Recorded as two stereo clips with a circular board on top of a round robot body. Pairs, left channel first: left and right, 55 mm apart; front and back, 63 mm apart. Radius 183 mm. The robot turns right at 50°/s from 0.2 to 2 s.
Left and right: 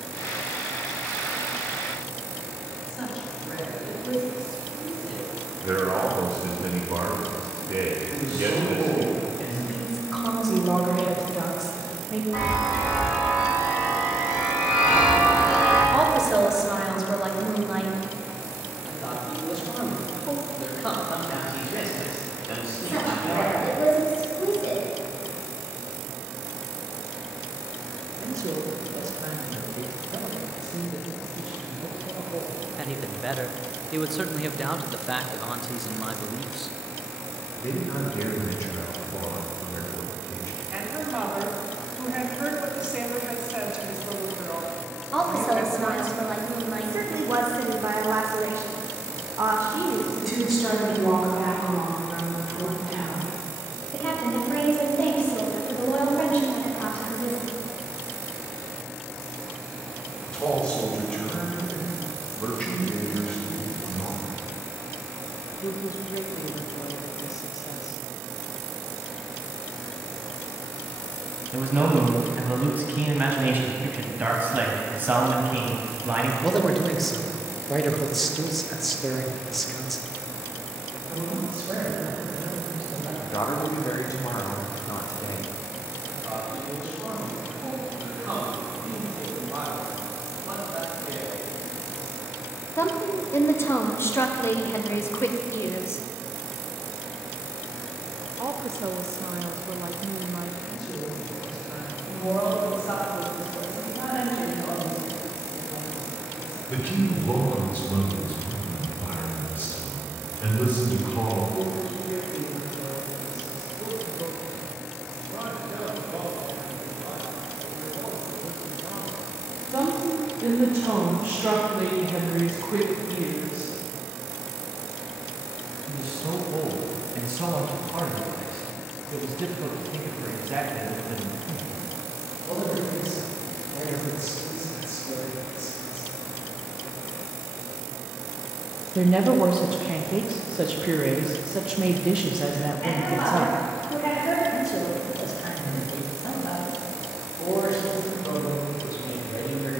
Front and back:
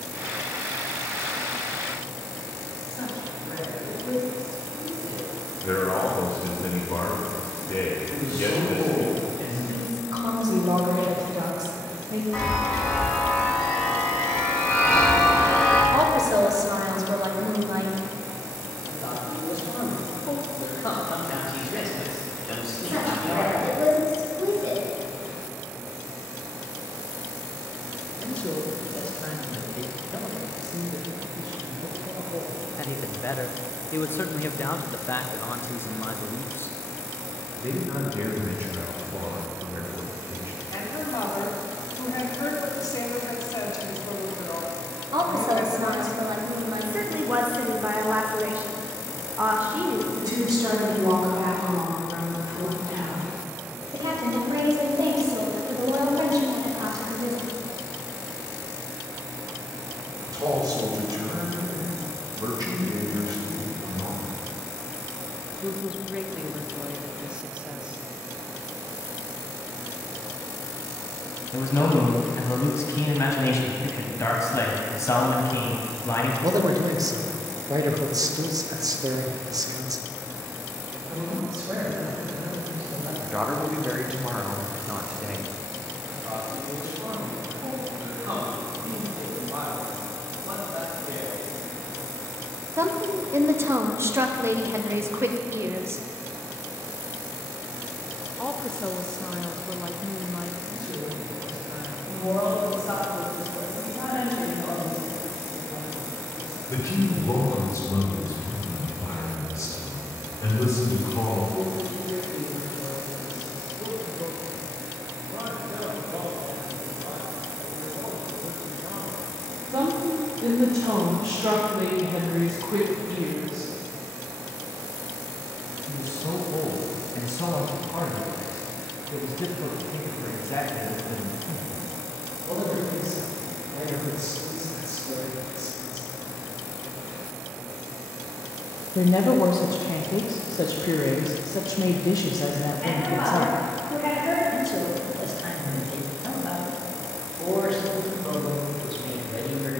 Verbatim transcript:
There are almost as many barbers today. Yes, clumsy loggerhead ducks. All Priscilla's smiles were like moonlight. I thought it was fun. Oh, come, come down to these residents. Don't sleep. It was exquisite. And so, that's kind of a big element. It seemed that it should be looked for a whole. And even better, they would certainly have doubted the fact of aunties and my beliefs. They did not dare mention our flaw from their reputation. And her mother, who had heard what the sailor had said to his little girl. All Priscilla's smiles were like moonlight. Certainly was sitting by a laceration. Ah, she knew. The two started to walk back along around the port town. The captain had praised and thanked Silver for the loyal friendship that had brought to her visit. Tall soldier turned, lurching dangerously along. Ruth was greatly overjoyed at this success. There was no moon, and Lelouch's keen imagination pictured a dark sleigh with Solomon King gliding. While they were doing so, Riderhood still sat staring at the sconce. I don't swear. Your daughter will be married tomorrow, not today. Uh, it was fun. Oh, something in the tone struck Lady Henry's quick ears. All Priscilla's smiles were like moonlight. The king welcomed his lovers from the fire and stone, and listened to call. Something in the tone struck Lady Henry's quick ears. She was so old and so undeparted, it was difficult to think of her exactly as a living thing. Oliver did so. Riderhood squeezed that story. There never were such pancakes, such purees, such made dishes as that woman could tell. Who had heard until it was time to make it. How about it? Or something was made ready for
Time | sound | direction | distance
2.9 | a woman speaking | 10° left | 2 m
5.6 | a man speaking | 50° right | 0.7 m
8.1 | a man speaking | 165° left | 3 m
9.6 | a woman speaking | straight behind | 1.5 m
12.3 | a chime | 80° left | 1.8 m
15.9 | a woman speaking | 170° right | 1.3 m
18.9 | a man speaking | 10° left | 1.7 m
21.1 | a man speaking | 90° left | 2.5 m
22.8 | a woman speaking | 140° left | 2.5 m
28.2 | a man speaking | 70° right | 0.9 m
30.5 | a man speaking | 170° right | 1.0 m
32.8 | a man speaking | 5° right | 0.7 m
37.6 | a man speaking | 130° left | 1.2 m
40.7 | a woman speaking | 15° right | 1.2 m
45.1 | a woman speaking | 175° left | 0.9 m
46.8 | a woman speaking | 120° right | 1.0 m
50.1 | a woman speaking | straight behind | 2.5 m
53.9 | a woman speaking | 155° left | 1.3 m
60.2 | a man speaking | 165° left | 1.5 m
65.6 | a woman speaking | 105° left | 0.6 m
71.5 | a man speaking | 35° right | 1.4 m
76.4 | a man speaking | straight behind | 0.9 m
81.1 | a woman speaking | 145° right | 2.5 m
83.2 | a man speaking | 105° left | 0.6 m
86.1 | a man speaking | 165° right | 3 m
92.8 | a woman speaking | 130° left | 0.7 m
98.4 | a woman speaking | 75° right | 0.5 m
100.6 | a man speaking | straight behind | 3 m
102.0 | a woman speaking | 70° left | 1.9 m
106.7 | a man speaking | 35° left | 1.8 m
111.5 | a woman speaking | 175° left | 3 m
113.8 | a man speaking | 140° right | 1.0 m
119.7 | a woman speaking | 150° right | 0.9 m
125.9 | a man speaking | 40° right | 1.3 m
132.4 | a man speaking | 140° left | 1.9 m
138.9 | a woman speaking | 15° right | 0.6 m
142.8 | a woman speaking | 60° left | 1.8 m
144.5 | a man speaking | 85° left | 1.6 m